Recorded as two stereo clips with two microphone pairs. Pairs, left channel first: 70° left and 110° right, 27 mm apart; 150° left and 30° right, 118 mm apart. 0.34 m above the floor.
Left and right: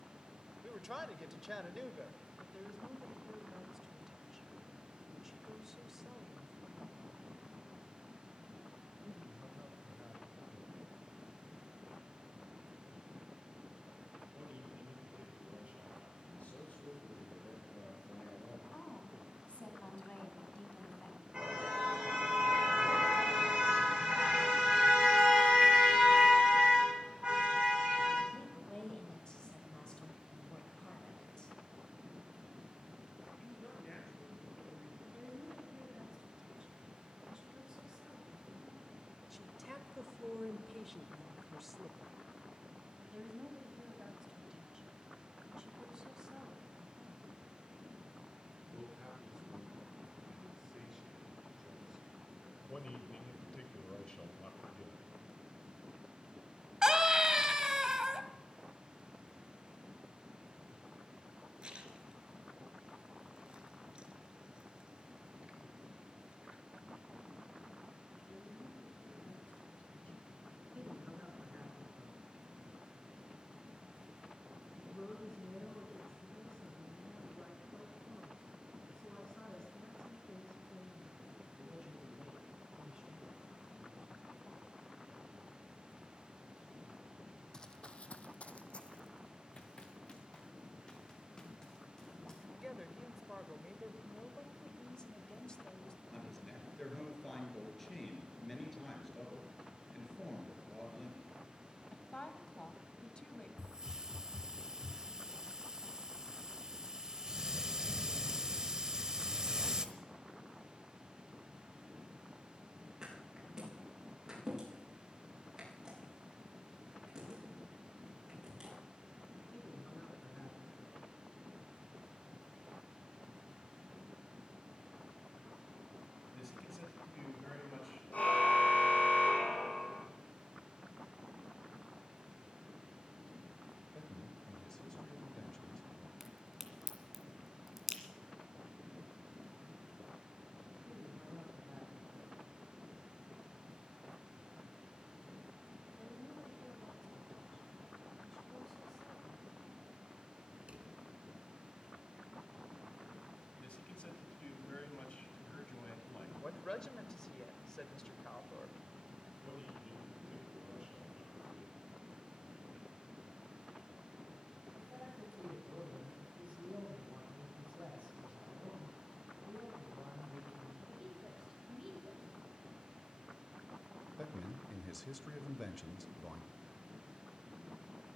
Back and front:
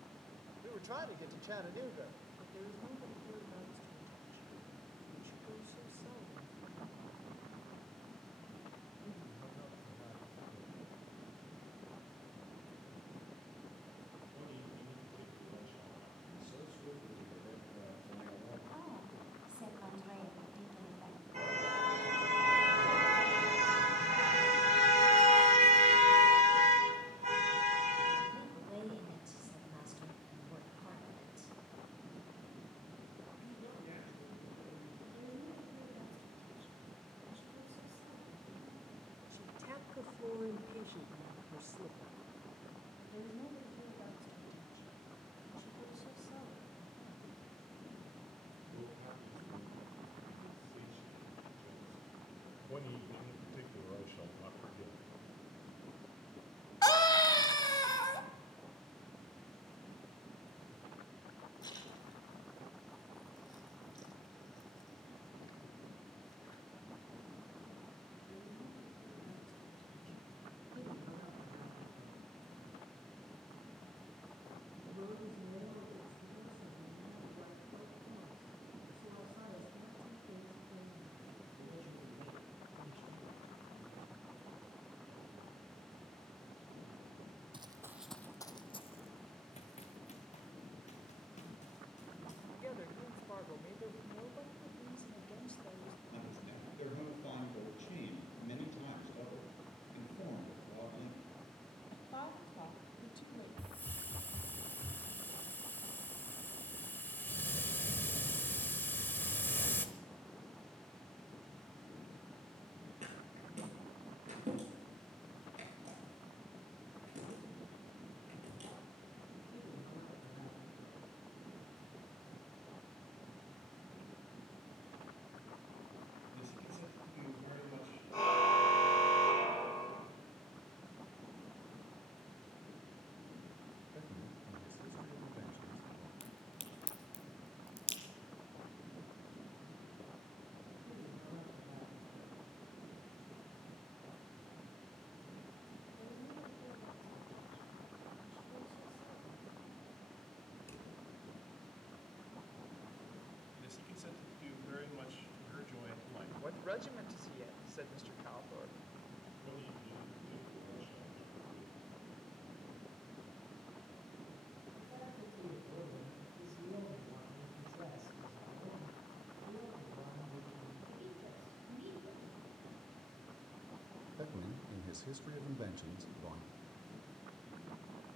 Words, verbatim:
We were trying to get to Chattanooga. But there is nobody hereabouts to attach you. But you go so seldom from home. Maybe you hung up for half an hour. What do you do to get the rush hour? So swiftly that everything I want. Oh, said Andrea with deep effect. The floor impatiently with her slipper. There is nobody hereabouts to attach you. She goes so seldom. What happens when one evening in particular I shall not forget. Together, he and Fargo made there be nobody could reason against those. Their home findable chain, many times double, informed of fraudulent. Five o'clock, the two late. He consented to do very much to her joy and delight. What regiment is he in? Said Mister Calthorpe. What do you do to take the rush hour? The faculty of living is the only one we possess as our own. The only one we can be first. Me first. Beckman, in his History of Inventions, Volume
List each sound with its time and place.
0.6 s a man speaking: 50° right, 0.9 m
2.4 s a woman speaking: 65° right, 1.3 m
9.0 s a man speaking: 160° right, 1.5 m
14.3 s a man speaking: 85° right, 8 m
16.3 s a man speaking: 70° left, 5 m
18.7 s a woman speaking: 50° left, 2.5 m
21.3 s a car horn: 55° right, 9 m
28.3 s a woman speaking: 50° left, 1.7 m
33.4 s a man speaking: 140° left, 5 m
35.0 s a woman speaking: 50° right, 6 m
39.3 s a woman speaking: 45° right, 0.9 m
43.0 s a woman speaking: 160° right, 1.5 m
48.7 s a man speaking: 30° right, 5.5 m
52.7 s a man speaking: 95° left, 1.0 m
56.8 s a scream: 165° right, 2 m
61.6 s a splash: 155° right, 2.0 m
68.1 s a woman speaking: 65° left, 3.5 m
70.8 s a man speaking: 75° right, 4 m
74.9 s a woman speaking: 15° left, 4 m
81.6 s a man speaking: 60° right, 9 m
87.5 s running footsteps: 15° left, 0.8 m; by 92.4 s 135° left, 4.5 m
92.5 s a man speaking: 165° right, 1.1 m
94.0 s a woman speaking: 80° left, 1.4 m
96.0 s a man speaking: 155° left, 5 m
101.9 s a woman speaking: 115° left, 1.5 m
103.6 s a hiss: 150° right, 1.3 m
113.0 s a thud: 45° right, 8 m
119.5 s a man speaking: 105° left, 4 m
126.3 s a man speaking: 15° right, 5.5 m
128.1 s a car horn: 85° left, 7 m
133.9 s a man speaking: 30° left, 1.5 m
136.2 s a crack: 175° left, 2 m
140.8 s a man speaking: 80° right, 9.5 m
145.9 s a woman speaking: 150° left, 1.6 m
150.7 s a drawer: 145° right, 1.3 m
153.6 s a man speaking: 60° left, 1.8 m
156.4 s a woman speaking: 50° left, 1.0 m
159.4 s a man speaking: 50° right, 7 m
164.8 s a man speaking: 95° right, 9.5 m
170.9 s a woman speaking: 45° right, 7.5 m
174.2 s a man speaking: 15° right, 1.0 m